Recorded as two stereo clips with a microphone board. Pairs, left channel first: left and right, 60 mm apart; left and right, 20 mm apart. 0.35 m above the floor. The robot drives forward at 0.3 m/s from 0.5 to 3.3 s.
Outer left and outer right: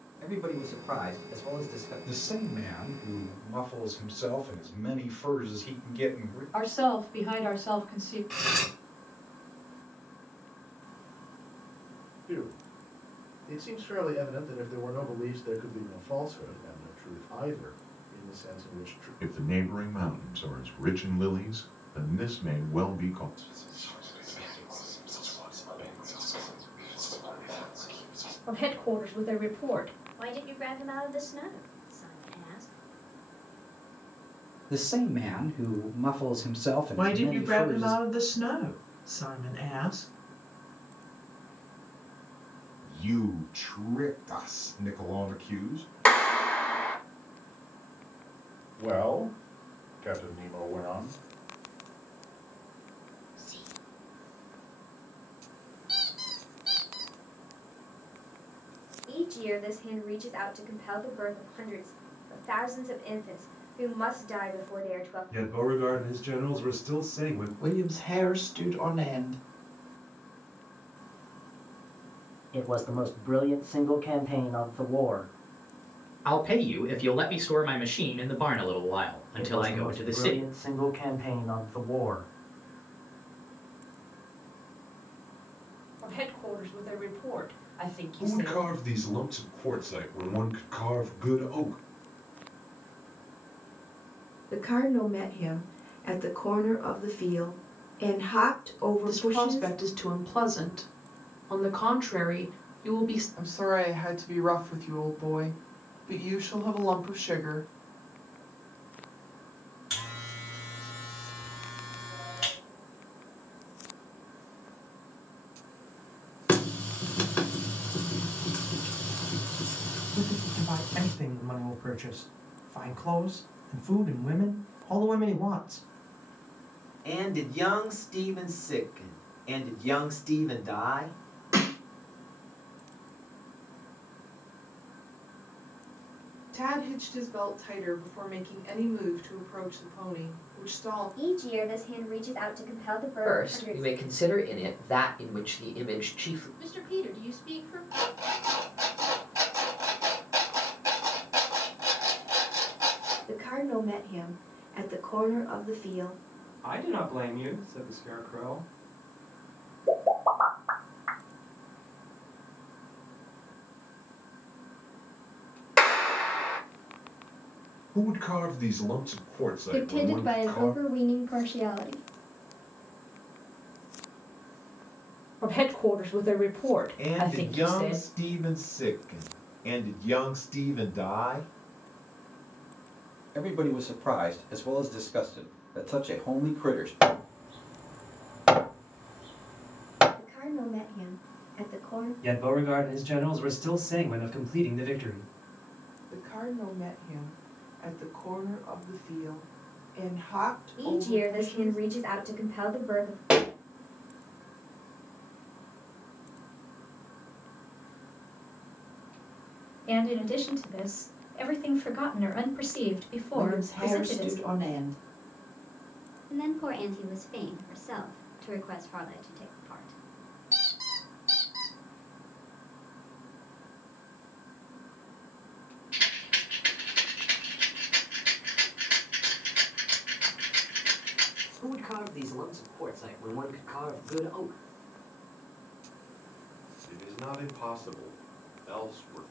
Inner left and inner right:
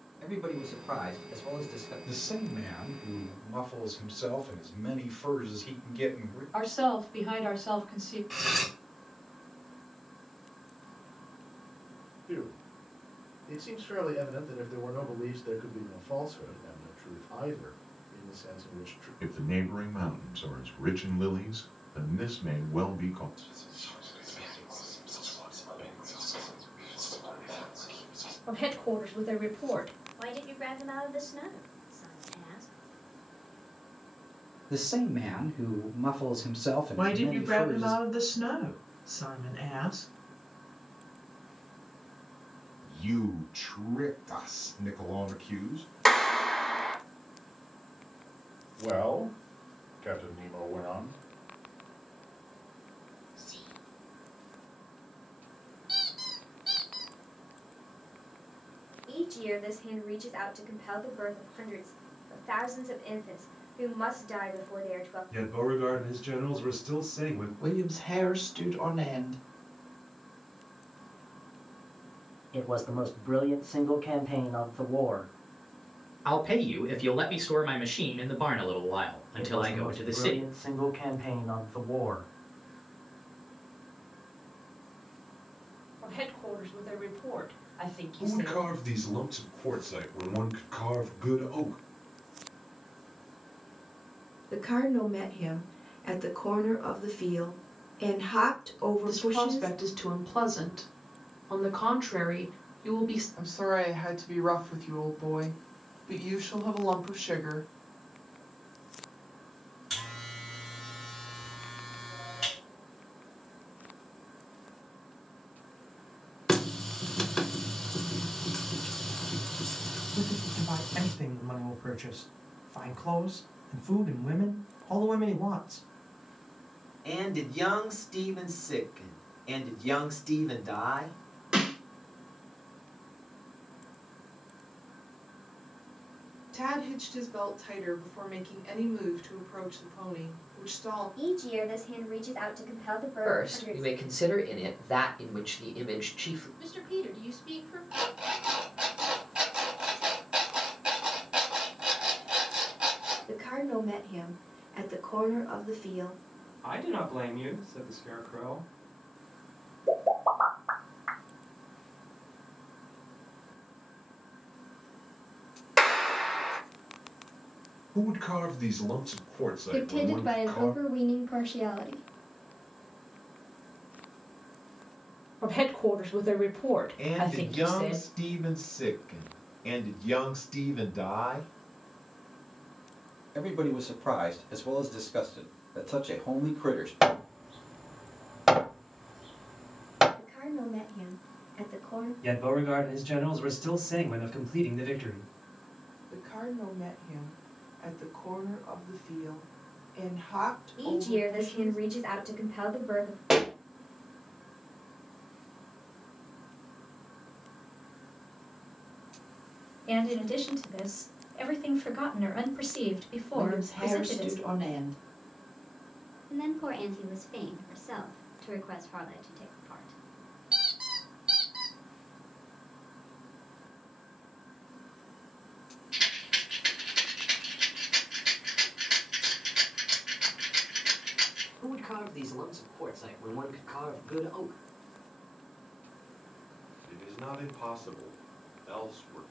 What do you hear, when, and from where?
0.2 s a man speaking: 45° right (ahead or behind), 1.9 m; by 1.9 s 50° right (ahead or behind), 1.7 m
2.0 s a man speaking: 10° left (ahead or behind), 1.5 m
6.5 s a woman speaking: 20° left (ahead or behind), 1.6 m
8.3 s cutlery clinking: centre (ahead or behind), 0.9 m
12.3 s a man speaking: 10° right (ahead or behind), 0.9 m
19.2 s a man speaking: centre (ahead or behind), 1.6 m
23.4 s whispering: 25° right (ahead or behind), 1.3 m
28.5 s a woman speaking: 25° right (ahead or behind), 1.4 m
30.2 s a woman speaking: centre (ahead or behind), 1.2 m
34.7 s a man speaking: 10° right (ahead or behind), 1.0 m
37.0 s a woman speaking: centre (ahead or behind), 1.2 m
42.8 s a man speaking: 15° right (ahead or behind), 1.9 m
46.0 s a clap: 20° left (ahead or behind), 0.8 m
48.8 s a man speaking: 25° right (ahead or behind), 1.4 m
53.4 s whispering: 15° left (ahead or behind), 1.9 m
55.9 s a squeak: 10° right (ahead or behind), 0.6 m
59.1 s a woman speaking: 15° right (ahead or behind), 1.0 m
65.3 s a man speaking: 45° right (ahead or behind), 2.0 m
67.6 s a woman speaking: 10° left (ahead or behind), 1.5 m
72.5 s a man speaking: 20° left (ahead or behind), 2 m
76.2 s a man speaking: 15° left (ahead or behind), 0.9 m
79.4 s a man speaking: 10° right (ahead or behind), 2 m
86.0 s a woman speaking: 5° left (ahead or behind), 1.8 m
88.2 s a man speaking: centre (ahead or behind), 1.5 m
94.5 s a woman speaking: 30° left (ahead or behind), 0.9 m
99.1 s a woman speaking: 10° left (ahead or behind), 1.1 m
103.4 s a woman speaking: 25° right (ahead or behind), 1.5 m
109.9 s a buzzer: 5° right (ahead or behind), 2 m
116.5 s a running tap: 25° left (ahead or behind), 0.7 m
120.2 s a man speaking: 20° right (ahead or behind), 1.8 m
127.0 s a man speaking: 15° left (ahead or behind), 2.0 m
131.5 s a snare drum: 60° right (ahead or behind), 1.0 m
136.5 s a woman speaking: 40° right (ahead or behind), 1.8 m
141.2 s a woman speaking: 25° left (ahead or behind), 1.8 m
143.2 s a man speaking: 20° left (ahead or behind), 0.9 m
146.6 s a woman speaking: 20° left (ahead or behind), 0.9 m
147.9 s an alarm clock: 65° right (ahead or behind), 1.1 m
153.3 s a woman speaking: 30° right (ahead or behind), 1.0 m
156.6 s a man speaking: 30° right (ahead or behind), 1.6 m
159.9 s a pop: 40° right (ahead or behind), 1.3 m
165.8 s a clap: 10° left (ahead or behind), 0.8 m
167.9 s a man speaking: 30° left (ahead or behind), 1.3 m
169.7 s a woman speaking: 20° left (ahead or behind), 1.5 m
175.4 s a woman speaking: 25° left (ahead or behind), 1.2 m
177.0 s a man speaking: 35° left (ahead or behind), 1.8 m
183.3 s a man speaking: 15° right (ahead or behind), 1.1 m
187.0 s hammering: 15° right (ahead or behind), 0.9 m
190.2 s a woman speaking: 35° left (ahead or behind), 1.8 m
192.2 s a man speaking: 10° right (ahead or behind), 1.9 m
196.1 s a woman speaking: 25° right (ahead or behind), 1.4 m
200.8 s a woman speaking: 30° right (ahead or behind), 1.3 m
203.3 s a pop: 15° right (ahead or behind), 0.7 m
209.9 s a woman speaking: 20° left (ahead or behind), 1.0 m
213.3 s a woman speaking: 60° right (ahead or behind), 1.7 m
216.3 s a woman speaking: 5° left (ahead or behind), 0.9 m
220.5 s a squeak: 60° right (ahead or behind), 0.7 m
225.9 s a rattle: 25° right (ahead or behind), 1.3 m
231.6 s a man speaking: 30° right (ahead or behind), 1.7 m
236.8 s a man speaking: centre (ahead or behind), 1.0 m